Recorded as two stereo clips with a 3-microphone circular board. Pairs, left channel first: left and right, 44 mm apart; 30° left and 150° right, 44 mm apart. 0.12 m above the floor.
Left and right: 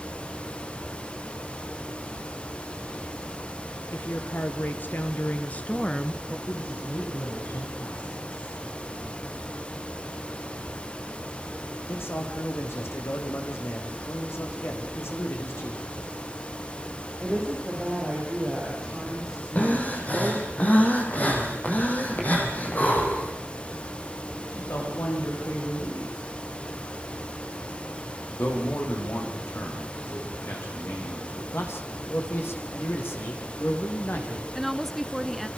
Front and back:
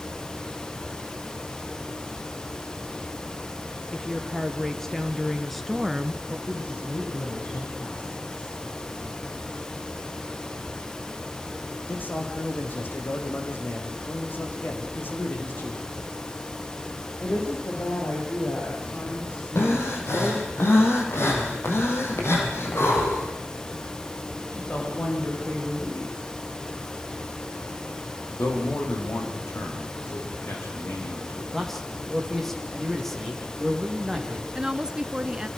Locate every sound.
3.9 s a woman speaking: 105° left, 2 m; by 6.4 s 145° left, 1.1 m
6.5 s a woman speaking: 65° left, 7.5 m
11.9 s a man speaking: 70° left, 5.5 m
17.2 s a woman speaking: 5° right, 7.5 m
19.6 s breathing: 40° left, 5 m
24.5 s a woman speaking: 85° left, 9.5 m
28.3 s a man speaking: 55° left, 9 m
31.5 s a man speaking: 115° left, 5.5 m
34.5 s a woman speaking: straight behind, 1.1 m